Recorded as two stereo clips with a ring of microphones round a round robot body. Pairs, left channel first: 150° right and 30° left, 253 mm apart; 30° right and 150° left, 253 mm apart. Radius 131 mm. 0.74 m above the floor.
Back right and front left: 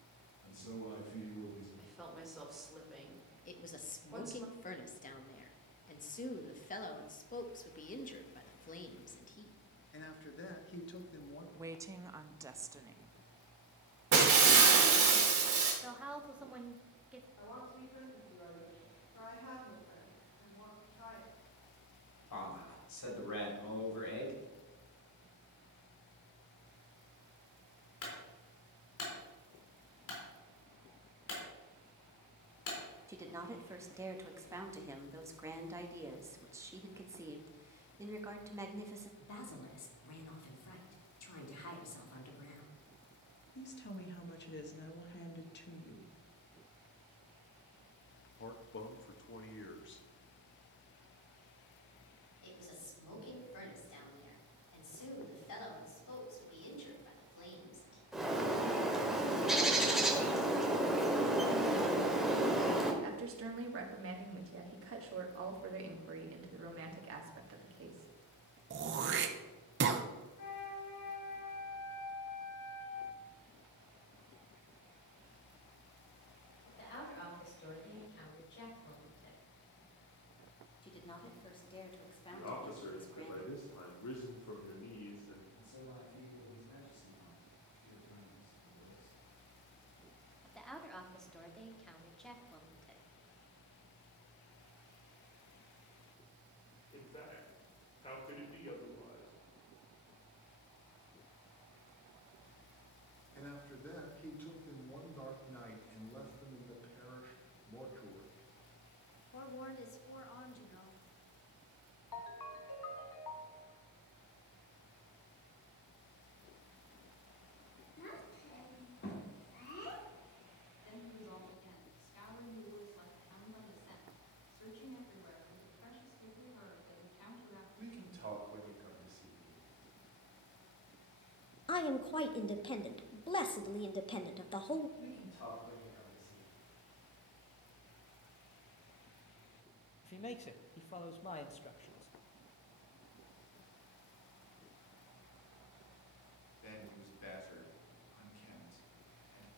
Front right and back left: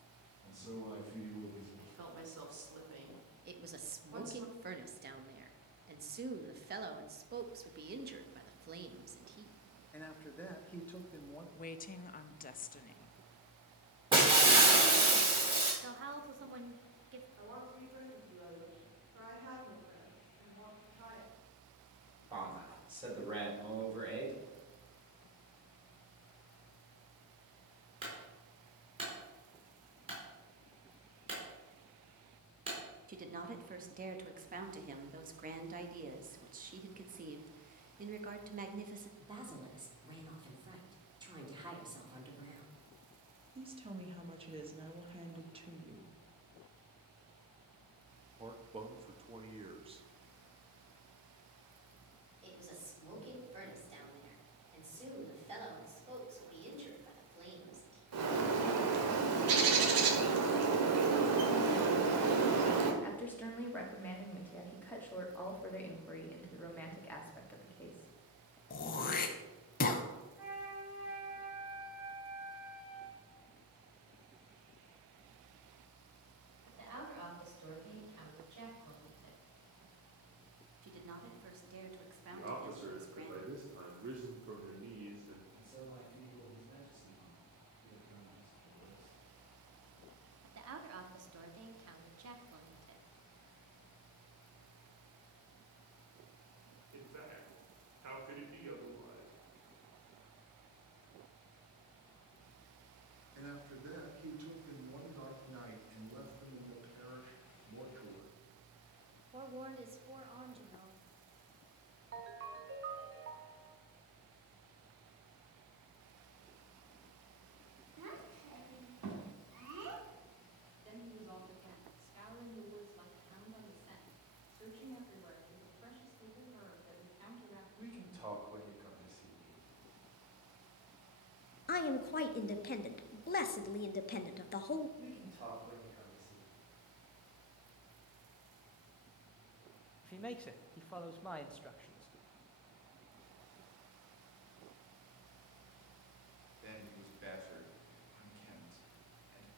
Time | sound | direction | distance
0.4 | a man speaking | 155° right | 5 m
1.8 | a woman speaking | 120° left | 2 m
3.5 | a woman speaking | 170° left | 1.0 m
9.9 | a man speaking | 110° right | 1.1 m
11.6 | a woman speaking | 40° right | 0.6 m
14.1 | breaking glass | 80° left | 3.5 m
15.8 | a woman speaking | 115° left | 1.3 m
17.4 | a woman speaking | 175° right | 2.5 m
22.3 | a man speaking | 140° right | 3.5 m
28.0 | a clunk | 140° right | 4 m
33.1 | a woman speaking | 105° left | 1.2 m
39.2 | a woman speaking | 140° right | 2 m
43.5 | a woman speaking | 150° right | 1.3 m
48.4 | a man speaking | 150° right | 1.1 m
52.4 | a woman speaking | 145° right | 4.5 m
58.1 | a bird | 120° left | 1.4 m
63.0 | a woman speaking | 50° left | 1.9 m
68.7 | throat clearing | 10° left | 0.7 m
70.4 | a flute | 130° right | 4.5 m
76.7 | a woman speaking | 160° left | 4 m
80.8 | a woman speaking | 145° left | 1.7 m
82.3 | a man speaking | 170° right | 1.4 m
85.5 | a man speaking | 150° right | 3.5 m
90.4 | a woman speaking | 120° left | 1.3 m
96.9 | a man speaking | 145° left | 3 m
103.3 | a man speaking | 130° left | 2 m
109.3 | a woman speaking | 145° right | 1.2 m
112.1 | a ringtone | 165° right | 1.1 m
118.0 | a child speaking | 160° left | 1.8 m
120.8 | a woman speaking | 145° right | 4 m
127.8 | a man speaking | 80° left | 3.5 m
131.7 | a woman speaking | 80° right | 0.8 m
135.0 | a man speaking | 150° right | 3 m
140.0 | a man speaking | 110° right | 0.8 m
146.6 | a man speaking | 170° right | 2.5 m